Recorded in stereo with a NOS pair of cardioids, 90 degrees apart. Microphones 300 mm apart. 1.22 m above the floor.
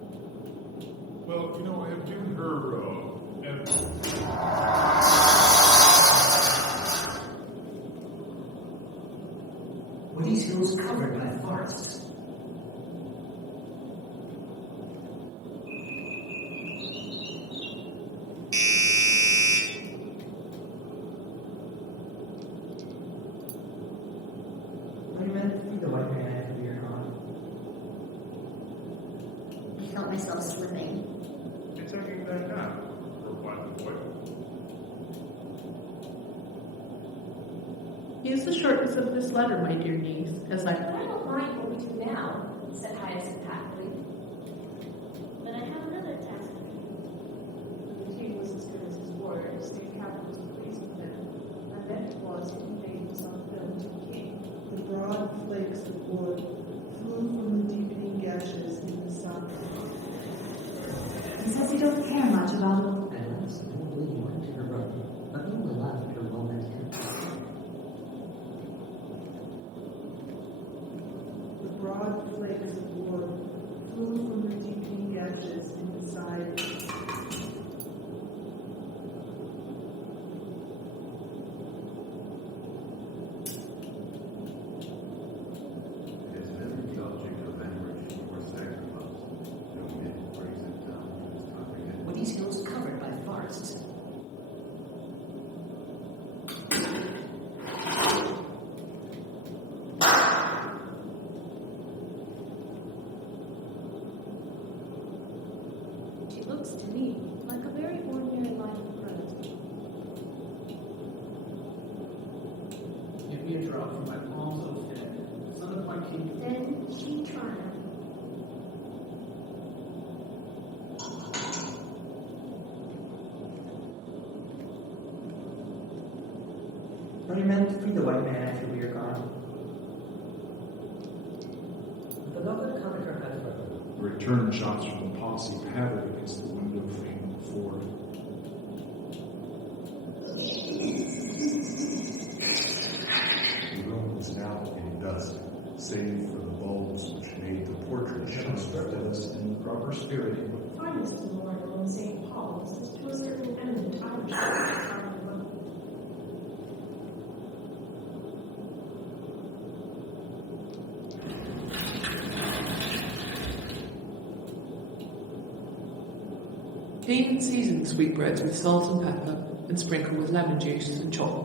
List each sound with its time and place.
1.2 s a man speaking: 65° right, 0.8 m; by 3.6 s 30° left, 1.0 m
3.7 s a sliding door: 10° left, 0.7 m
10.1 s a man speaking: 50° left, 1.7 m
15.7 s a bird: 20° left, 1.4 m
18.5 s a doorbell: 15° right, 1.3 m
25.1 s a man speaking: 40° left, 0.9 m
29.8 s a woman speaking: 45° left, 0.9 m
31.8 s a man speaking: 40° left, 0.7 m
38.2 s a woman speaking: 45° left, 0.6 m
40.9 s a woman speaking: 5° left, 1.4 m
45.4 s a woman speaking: 20° right, 0.6 m
47.9 s a woman speaking: 10° left, 1.1 m
54.7 s a woman speaking: 25° right, 0.8 m
59.5 s frying: 20° left, 0.8 m
61.4 s a woman speaking: 55° left, 1.1 m
63.1 s a man speaking: straight ahead, 0.9 m
66.9 s cutlery clinking: 50° left, 1.2 m
71.6 s a woman speaking: 5° left, 1.1 m
76.6 s a rattle: straight ahead, 1.2 m
83.5 s scissors: 65° left, 1.5 m
86.3 s a man speaking: 55° left, 1.5 m
92.0 s a man speaking: 65° right, 0.7 m
96.5 s crushing: 5° left, 1.4 m
100.0 s a clap: 15° left, 1.4 m
106.3 s a woman speaking: 60° right, 0.5 m
113.3 s a man speaking: 15° left, 1.1 m
116.3 s a woman speaking: 15° right, 1.0 m
121.0 s a dropped coin: 35° left, 1.5 m
127.3 s a man speaking: 5° right, 1.4 m
132.2 s a man speaking: 15° right, 0.8 m
134.0 s a man speaking: 50° left, 1.2 m
140.2 s laughter: 10° left, 1.5 m
143.7 s a man speaking: 10° left, 0.7 m
148.2 s a man speaking: 60° left, 1.0 m
150.7 s a woman speaking: 20° left, 1.3 m
154.3 s dishes clattering: 10° right, 0.9 m
161.2 s typing on a keyboard: 5° right, 1.4 m
167.1 s a woman speaking: 45° right, 0.5 m